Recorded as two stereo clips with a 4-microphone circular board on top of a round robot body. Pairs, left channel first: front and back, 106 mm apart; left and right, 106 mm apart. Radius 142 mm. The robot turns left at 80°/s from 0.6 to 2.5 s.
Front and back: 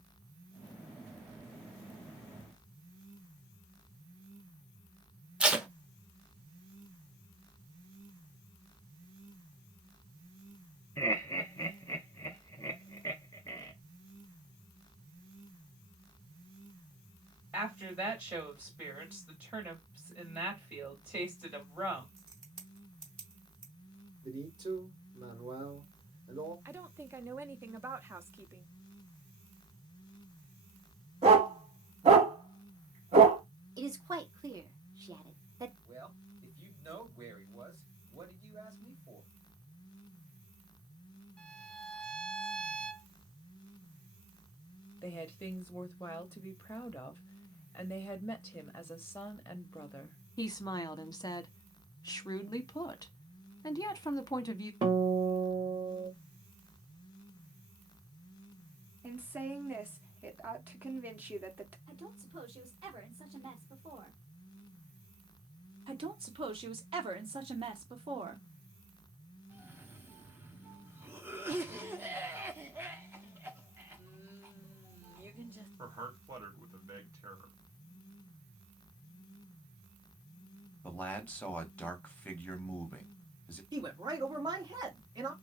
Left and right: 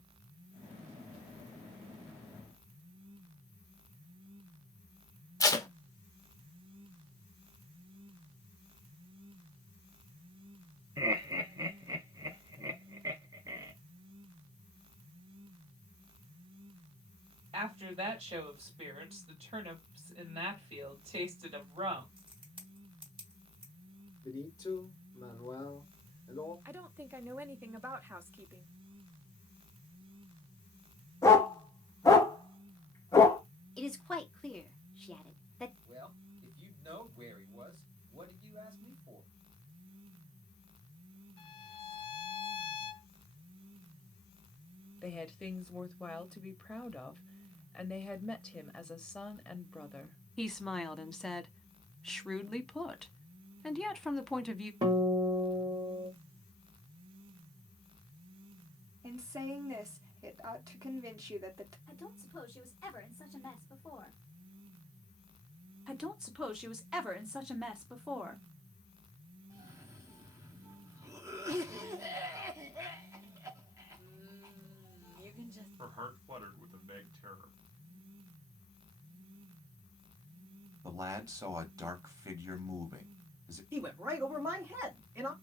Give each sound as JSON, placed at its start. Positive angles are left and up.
{"t": 5.4, "sound": "tape being pulled", "azimuth_deg": 105, "distance_m": 1.1}
{"t": 11.0, "sound": "laughter", "azimuth_deg": -55, "distance_m": 1.4}
{"t": 17.5, "sound": "a woman speaking", "azimuth_deg": -110, "distance_m": 2.0}
{"t": 22.2, "sound": "a crack", "azimuth_deg": -130, "distance_m": 2.0}
{"t": 24.2, "sound": "a man speaking", "azimuth_deg": 145, "distance_m": 1.4}
{"t": 26.6, "sound": "a woman speaking", "azimuth_deg": -140, "distance_m": 0.8}
{"t": 31.2, "sound": "a dog barking", "azimuth_deg": 155, "distance_m": 1.1}
{"t": 33.8, "sound": "a woman speaking", "azimuth_deg": 170, "distance_m": 1.3}
{"t": 35.9, "sound": "a man speaking", "azimuth_deg": -120, "distance_m": 2.5}
{"t": 41.4, "sound": "a violin", "azimuth_deg": 80, "distance_m": 0.7}
{"t": 45.0, "sound": "a woman speaking", "azimuth_deg": 15, "distance_m": 0.9}
{"t": 50.4, "sound": "a woman speaking", "azimuth_deg": 5, "distance_m": 0.9}
{"t": 54.8, "sound": "a guitar", "azimuth_deg": -135, "distance_m": 1.3}
{"t": 59.0, "sound": "a woman speaking", "azimuth_deg": -120, "distance_m": 1.4}
{"t": 61.9, "sound": "a woman speaking", "azimuth_deg": 150, "distance_m": 1.5}
{"t": 65.9, "sound": "a woman speaking", "azimuth_deg": -175, "distance_m": 1.1}
{"t": 69.5, "sound": "a cough", "azimuth_deg": -125, "distance_m": 1.2}
{"t": 75.8, "sound": "a man speaking", "azimuth_deg": -125, "distance_m": 2.5}
{"t": 80.8, "sound": "a man speaking", "azimuth_deg": -65, "distance_m": 1.5}
{"t": 83.7, "sound": "a man speaking", "azimuth_deg": -150, "distance_m": 1.7}